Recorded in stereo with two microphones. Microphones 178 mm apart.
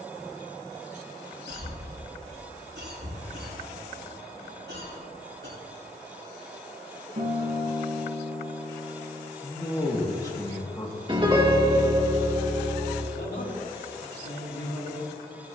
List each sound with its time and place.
1.5 s a cough: 75° right (ahead or behind), 5 m
7.2 s a guitar: 65° right (ahead or behind), 2 m
9.4 s a man speaking: 20° left (ahead or behind), 2.5 m
11.1 s a piano: 30° right (ahead or behind), 1.9 m
13.1 s a man speaking: 75° left (ahead or behind), 4 m